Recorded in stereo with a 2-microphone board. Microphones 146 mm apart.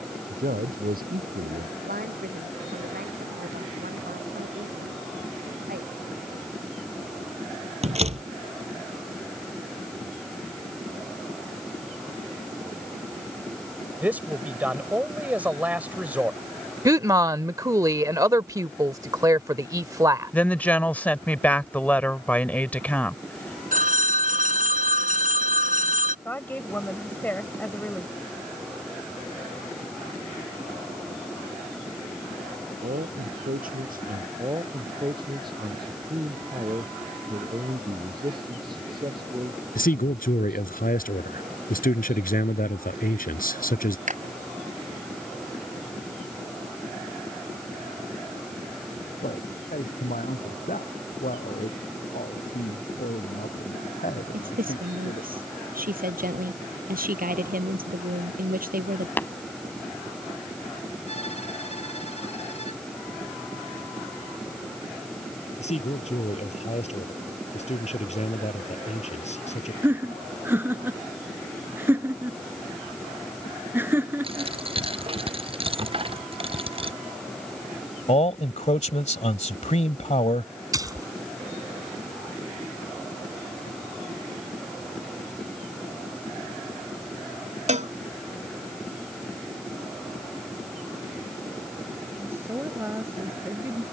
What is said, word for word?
Judge was equally blind to his kindness for his one opportunity to speak. This will be done only as a last resort. Gutmann, Mikuli, and other pupils declare for the E flat. Then the general sent me back the letter by an aide-de-camp. God gave woman to Paris as a relief. All encroachments and all encroachments on supreme power will only be resisted successfully. To see gold jewelry of the highest order, the student should examine that of the ancients, such as But as to my uncle's death, well, it all seems early enough in my head. It's this way, Maurice, she said gently, as she guided him into the room in which they were the To see gold jewelry of the highest order, the student should examine that of the ancients, such as all encroachments on supreme power so it was, and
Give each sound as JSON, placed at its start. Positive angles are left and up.
{"t": 0.3, "sound": "a man speaking", "side_deg": -85}
{"t": 1.8, "sound": "a woman speaking", "side_deg": -85}
{"t": 7.8, "sound": "a door slam", "side_deg": -45}
{"t": 14.0, "sound": "a man speaking", "side_deg": -10}
{"t": 16.9, "sound": "a woman speaking", "side_deg": -25}
{"t": 20.3, "sound": "a woman speaking", "side_deg": 10}
{"t": 23.7, "sound": "a phone ringing", "side_deg": -70}
{"t": 26.2, "sound": "a woman speaking", "side_deg": 15}
{"t": 32.8, "sound": "a man speaking", "side_deg": -75}
{"t": 34.4, "sound": "a man speaking", "side_deg": -30}
{"t": 39.8, "sound": "a man speaking", "side_deg": 75}
{"t": 44.1, "sound": "a clap", "side_deg": -60}
{"t": 49.2, "sound": "a man speaking", "side_deg": 65}
{"t": 54.3, "sound": "a woman speaking", "side_deg": -80}
{"t": 59.2, "sound": "tapping", "side_deg": 10}
{"t": 61.1, "sound": "a violin", "side_deg": 45}
{"t": 65.6, "sound": "a man speaking", "side_deg": 50}
{"t": 69.8, "sound": "laughter", "side_deg": -15}
{"t": 74.2, "sound": "a dropped coin", "side_deg": -40}
{"t": 78.1, "sound": "a man speaking", "side_deg": 50}
{"t": 80.7, "sound": "a splash", "side_deg": -25}
{"t": 87.7, "sound": "a cowbell", "side_deg": -55}
{"t": 92.2, "sound": "a woman speaking", "side_deg": -15}